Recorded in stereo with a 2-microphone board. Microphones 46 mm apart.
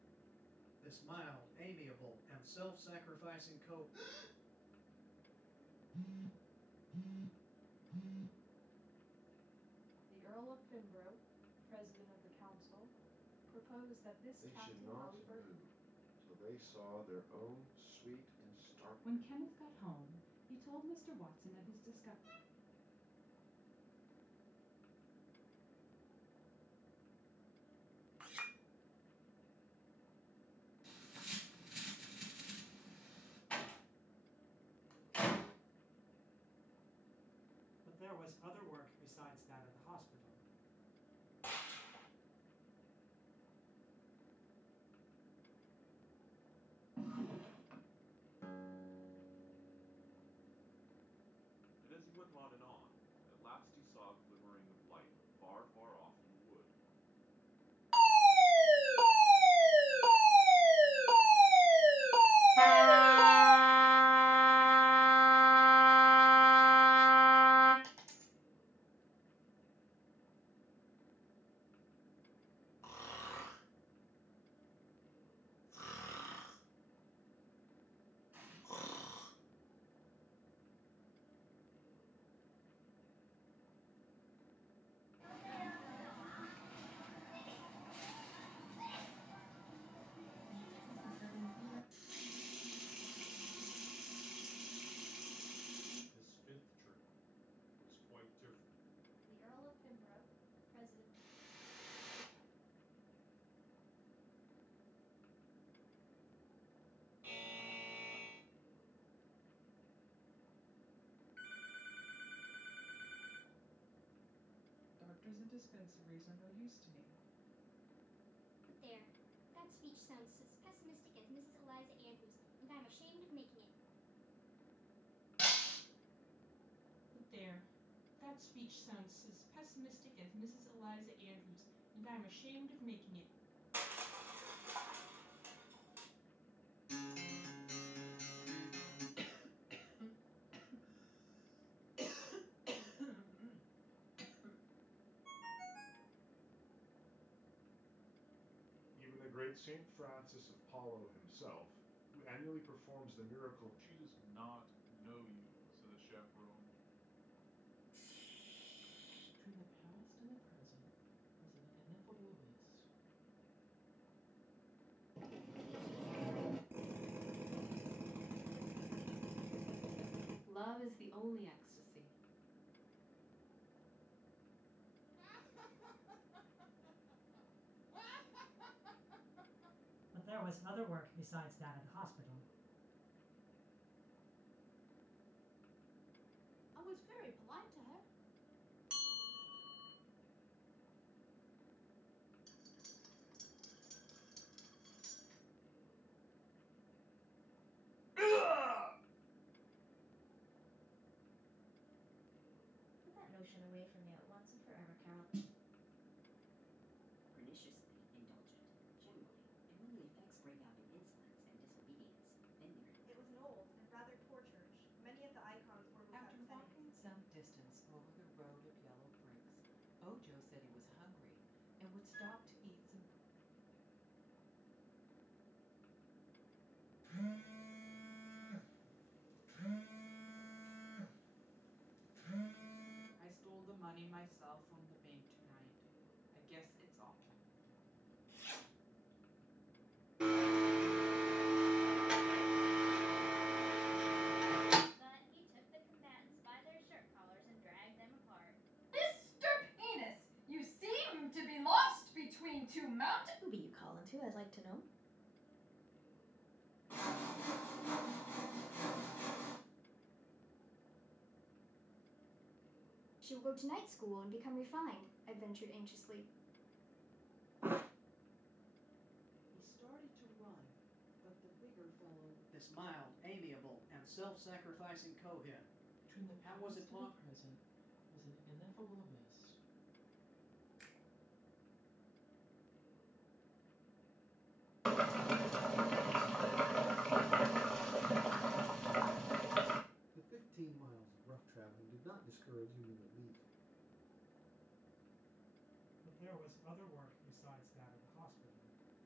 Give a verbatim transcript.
This mild, amiable, and self-sacrificing co- The Earl of Finborough, President of the Council, proposed that this they Captain should not Halliburton move till they saw their own sweet and stark. When Kenneth got home, he told Mister Watson of his discovery. But there was other work besides that at the hospital. And as he went on and on, at last he saw a glimmering of light far, far off in the wood. His fifth trip was quite different. The Earl of Finborough, President. Doctors and dispensaries are no use to me. But there, that speech sounds as pessimistic as Missus Eliza Andrews, and I'm ashamed of making it. But there, that speech sounds as pessimistic as Missus Eliza Andrews, and I'm ashamed of making it. Even the great Saint Francis of Paulo himself, who annually performs the miracle. She does not know you, said the chaperone. Between the past and the present is an ineffable abyss. Love is the only ecstasy. But there was other work besides that at the hospital. I was very polite to her. Put that notion away from you at once and forever, Carol. Perniciously indulgent, generally, and when the effects break out in insolence and disobedience, then they're... It was an old and rather poor church. Many of the icons were without After settings. Walking some distance over the road of yellow bricks, Ojo said he was hungry and would stop to eat some... I stole the money myself from the bank tonight. I guess it's all. But he took the combatants by their shirt collars and dragged them apart. Mister Penis, you seem to be lost between two mountains. Who be you calling to, I'd like to know? She will go to night school and become refined, I ventured anxiously. He started to run, but the bigger fellow... This mild, amiable, and self-sacrificing co-hit. Between the past was it and the present was an ineffable abyss. The fifteen miles of rough traveling did not discourage even the elite. But there was other work besides that at the hospital.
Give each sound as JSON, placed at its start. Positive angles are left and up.
{"t": 0.8, "sound": "a man speaking", "side_deg": 45, "distance_m": 2.0}
{"t": 3.9, "sound": "a gasp", "side_deg": 10, "distance_m": 2.0}
{"t": 5.9, "sound": "a phone buzzing", "side_deg": 5, "distance_m": 2.0}
{"t": 10.1, "sound": "a woman speaking", "side_deg": -20, "distance_m": 1.2}
{"t": 14.4, "sound": "a man speaking", "side_deg": -30, "distance_m": 1.1}
{"t": 19.0, "sound": "a woman speaking", "side_deg": 25, "distance_m": 1.6}
{"t": 22.2, "sound": "a violin", "side_deg": 15, "distance_m": 2.0}
{"t": 28.2, "sound": "a clink", "side_deg": -25, "distance_m": 0.7}
{"t": 30.8, "sound": "a bird", "side_deg": -5, "distance_m": 2.0}
{"t": 33.5, "sound": "a door slam", "side_deg": 25, "distance_m": 1.0}
{"t": 37.9, "sound": "a man speaking", "side_deg": 15, "distance_m": 1.9}
{"t": 41.4, "sound": "a gunshot", "side_deg": 40, "distance_m": 1.2}
{"t": 47.0, "sound": "a drawer", "side_deg": -20, "distance_m": 0.8}
{"t": 48.4, "sound": "a guitar", "side_deg": 70, "distance_m": 0.6}
{"t": 51.8, "sound": "a man speaking", "side_deg": 50, "distance_m": 1.5}
{"t": 57.9, "sound": "a fire alarm", "side_deg": -10, "distance_m": 1.9}
{"t": 62.6, "sound": "a trumpet", "side_deg": 25, "distance_m": 1.5}
{"t": 67.8, "sound": "a dropped coin", "side_deg": -85, "distance_m": 1.5}
{"t": 72.8, "sound": "snoring", "side_deg": 80, "distance_m": 1.0}
{"t": 78.3, "sound": "an explosion", "side_deg": -40, "distance_m": 1.2}
{"t": 85.2, "sound": "a sneeze", "side_deg": 20, "distance_m": 1.0}
{"t": 91.9, "sound": "a running tap", "side_deg": -10, "distance_m": 0.9}
{"t": 96.1, "sound": "a man speaking", "side_deg": 45, "distance_m": 1.9}
{"t": 99.3, "sound": "a woman speaking", "side_deg": 15, "distance_m": 1.9}
{"t": 101.1, "sound": "a whoosh", "side_deg": 0, "distance_m": 1.1}
{"t": 107.2, "sound": "a buzzer", "side_deg": -35, "distance_m": 1.5}
{"t": 111.4, "sound": "a phone ringing", "side_deg": 30, "distance_m": 1.2}
{"t": 115.0, "sound": "a woman speaking", "side_deg": -10, "distance_m": 1.3}
{"t": 118.7, "sound": "a woman speaking", "side_deg": -30, "distance_m": 1.2}
{"t": 125.4, "sound": "breaking glass", "side_deg": 30, "distance_m": 1.4}
{"t": 127.1, "sound": "a woman speaking", "side_deg": -5, "distance_m": 2.5}
{"t": 133.7, "sound": "crushing", "side_deg": -50, "distance_m": 0.7}
{"t": 136.9, "sound": "a guitar", "side_deg": 25, "distance_m": 1.5}
{"t": 139.2, "sound": "a cough", "side_deg": 5, "distance_m": 1.8}
{"t": 145.2, "sound": "a ringtone", "side_deg": 10, "distance_m": 0.8}
{"t": 149.0, "sound": "a man speaking", "side_deg": 20, "distance_m": 1.2}
{"t": 153.8, "sound": "a man speaking", "side_deg": -20, "distance_m": 1.0}
{"t": 157.9, "sound": "a hiss", "side_deg": 45, "distance_m": 2.0}
{"t": 159.4, "sound": "a woman speaking", "side_deg": -35, "distance_m": 1.5}
{"t": 165.2, "sound": "a sliding door", "side_deg": 0, "distance_m": 0.7}
{"t": 166.7, "sound": "a drill", "side_deg": -50, "distance_m": 1.1}
{"t": 170.5, "sound": "a woman speaking", "side_deg": 15, "distance_m": 1.4}
{"t": 175.2, "sound": "laughter", "side_deg": 20, "distance_m": 1.7}
{"t": 180.1, "sound": "a man speaking", "side_deg": -60, "distance_m": 1.8}
{"t": 186.8, "sound": "a woman speaking", "side_deg": 10, "distance_m": 1.0}
{"t": 188.9, "sound": "a bell", "side_deg": -20, "distance_m": 1.6}
{"t": 192.5, "sound": "cutlery clinking", "side_deg": 10, "distance_m": 0.7}
{"t": 198.2, "sound": "a scream", "side_deg": 10, "distance_m": 1.0}
{"t": 203.1, "sound": "a woman speaking", "side_deg": -40, "distance_m": 2.0}
{"t": 205.3, "sound": "a snare drum", "side_deg": -20, "distance_m": 1.1}
{"t": 207.3, "sound": "a woman speaking", "side_deg": 10, "distance_m": 1.5}
{"t": 213.1, "sound": "a woman speaking", "side_deg": -5, "distance_m": 2.5}
{"t": 216.1, "sound": "a woman speaking", "side_deg": -15, "distance_m": 1.1}
{"t": 222.1, "sound": "a flute", "side_deg": 15, "distance_m": 1.6}
{"t": 227.0, "sound": "a phone buzzing", "side_deg": 65, "distance_m": 1.9}
{"t": 233.2, "sound": "a woman speaking", "side_deg": -10, "distance_m": 1.9}
{"t": 237.2, "sound": "a zipper", "side_deg": 55, "distance_m": 0.9}
{"t": 240.2, "sound": "a blender", "side_deg": -15, "distance_m": 0.9}
{"t": 244.9, "sound": "a woman speaking", "side_deg": -35, "distance_m": 1.4}
{"t": 248.9, "sound": "a shout", "side_deg": -20, "distance_m": 1.4}
{"t": 253.4, "sound": "a woman speaking", "side_deg": 15, "distance_m": 1.1}
{"t": 256.9, "sound": "sawing", "side_deg": 40, "distance_m": 1.6}
{"t": 263.2, "sound": "a woman speaking", "side_deg": 15, "distance_m": 1.1}
{"t": 267.6, "sound": "a thud", "side_deg": -50, "distance_m": 0.6}
{"t": 269.5, "sound": "a woman speaking", "side_deg": -40, "distance_m": 1.8}
{"t": 272.5, "sound": "a man speaking", "side_deg": 25, "distance_m": 1.4}
{"t": 276.1, "sound": "a woman speaking", "side_deg": 40, "distance_m": 2.0}
{"t": 280.8, "sound": "a finger snap", "side_deg": 5, "distance_m": 1.7}
{"t": 284.9, "sound": "boiling", "side_deg": 10, "distance_m": 0.8}
{"t": 290.1, "sound": "a man speaking", "side_deg": -50, "distance_m": 1.6}
{"t": 296.0, "sound": "a man speaking", "side_deg": 50, "distance_m": 2.0}